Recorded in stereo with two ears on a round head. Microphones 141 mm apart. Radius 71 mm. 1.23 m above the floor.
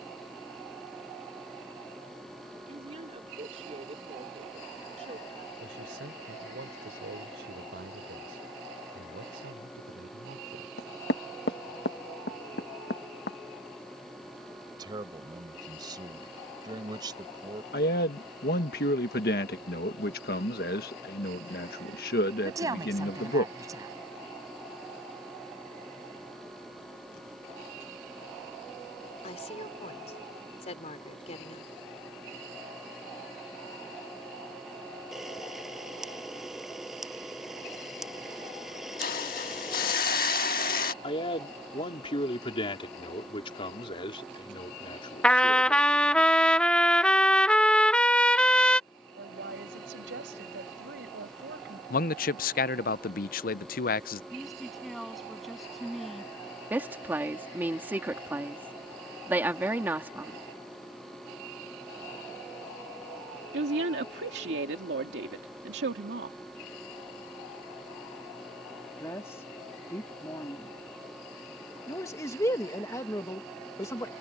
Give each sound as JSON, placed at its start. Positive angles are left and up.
{"t": 2.7, "sound": "a woman speaking", "side_deg": -40}
{"t": 5.6, "sound": "a man speaking", "side_deg": -85}
{"t": 10.8, "sound": "knocking", "side_deg": 70}
{"t": 14.8, "sound": "a man speaking", "side_deg": -25}
{"t": 17.7, "sound": "a man speaking", "side_deg": 60}
{"t": 22.4, "sound": "a woman speaking", "side_deg": -20}
{"t": 29.2, "sound": "a woman speaking", "side_deg": 45}
{"t": 35.1, "sound": "a camera shutter", "side_deg": 0}
{"t": 39.0, "sound": "a hiss", "side_deg": 65}
{"t": 41.0, "sound": "a man speaking", "side_deg": 35}
{"t": 45.2, "sound": "a trumpet", "side_deg": 5}
{"t": 49.1, "sound": "a woman speaking", "side_deg": -85}
{"t": 51.9, "sound": "a man speaking", "side_deg": 60}
{"t": 54.3, "sound": "a woman speaking", "side_deg": 0}
{"t": 56.7, "sound": "a woman speaking", "side_deg": -15}
{"t": 63.5, "sound": "a woman speaking", "side_deg": -75}
{"t": 69.0, "sound": "a woman speaking", "side_deg": 20}
{"t": 71.9, "sound": "a man speaking", "side_deg": 20}